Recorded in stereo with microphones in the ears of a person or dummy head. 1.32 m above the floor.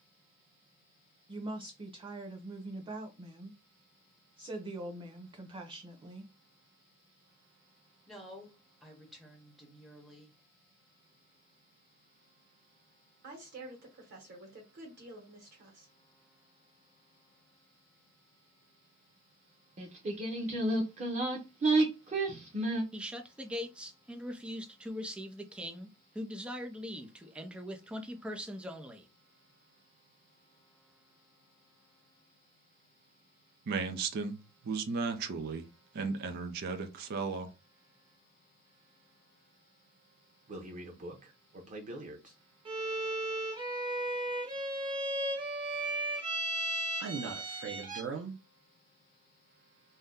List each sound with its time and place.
1.3 s a woman speaking: 25° right (ahead or behind), 0.7 m
8.1 s a woman speaking: centre (ahead or behind), 1.1 m
13.2 s a woman speaking: 60° right (ahead or behind), 1.2 m
19.8 s singing: 35° right (ahead or behind), 0.8 m
22.9 s a man speaking: 5° right (ahead or behind), 0.5 m
33.6 s a man speaking: 55° right (ahead or behind), 0.6 m
40.5 s a man speaking: 45° right (ahead or behind), 0.8 m
42.6 s a violin: 25° right (ahead or behind), 0.6 m
47.0 s a man speaking: 60° right (ahead or behind), 0.6 m